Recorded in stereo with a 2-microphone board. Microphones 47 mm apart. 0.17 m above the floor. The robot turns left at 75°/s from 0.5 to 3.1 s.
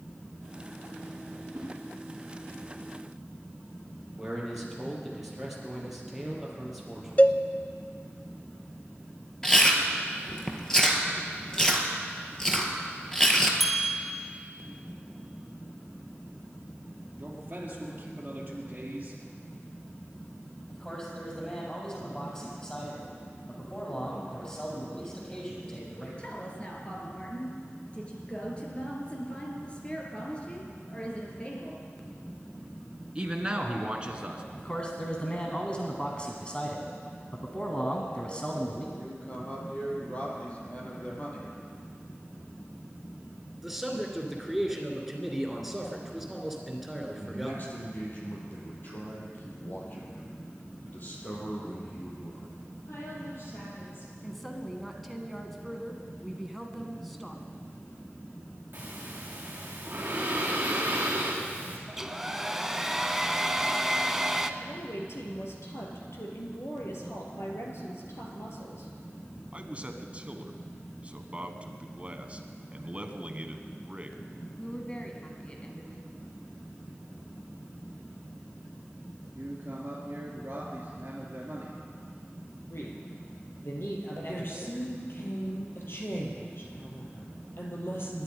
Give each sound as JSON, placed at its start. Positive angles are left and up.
{"t": 1.5, "sound": "a whoosh", "side_deg": -80, "distance_m": 7.5}
{"t": 4.2, "sound": "a man speaking", "side_deg": -5, "distance_m": 4.5}
{"t": 7.2, "sound": "a cowbell", "side_deg": 35, "distance_m": 0.6}
{"t": 9.4, "sound": "chewing", "side_deg": 10, "distance_m": 1.8}
{"t": 13.6, "sound": "a bell", "side_deg": 5, "distance_m": 2.5}
{"t": 17.2, "sound": "a man speaking", "side_deg": -35, "distance_m": 4.5}
{"t": 20.7, "sound": "a man speaking", "side_deg": 20, "distance_m": 7.5}
{"t": 26.2, "sound": "a woman speaking", "side_deg": 25, "distance_m": 3.5}
{"t": 33.1, "sound": "a man speaking", "side_deg": -20, "distance_m": 2.0}
{"t": 34.5, "sound": "a man speaking", "side_deg": 25, "distance_m": 1.7}
{"t": 39.0, "sound": "a man speaking", "side_deg": 30, "distance_m": 4.5}
{"t": 43.6, "sound": "a man speaking", "side_deg": -5, "distance_m": 2.5}
{"t": 47.2, "sound": "a man speaking", "side_deg": 40, "distance_m": 5.0}
{"t": 52.9, "sound": "a woman speaking", "side_deg": 75, "distance_m": 6.0}
{"t": 54.2, "sound": "a woman speaking", "side_deg": 5, "distance_m": 1.6}
{"t": 58.7, "sound": "breathing", "side_deg": -40, "distance_m": 3.5}
{"t": 61.9, "sound": "a hair dryer", "side_deg": -10, "distance_m": 0.7}
{"t": 64.6, "sound": "a woman speaking", "side_deg": 70, "distance_m": 3.0}
{"t": 69.5, "sound": "a man speaking", "side_deg": -30, "distance_m": 1.2}
{"t": 74.6, "sound": "a woman speaking", "side_deg": 25, "distance_m": 1.6}
{"t": 79.3, "sound": "a man speaking", "side_deg": -50, "distance_m": 2.5}
{"t": 82.7, "sound": "a man speaking", "side_deg": 55, "distance_m": 4.0}
{"t": 84.3, "sound": "a woman speaking", "side_deg": 55, "distance_m": 4.0}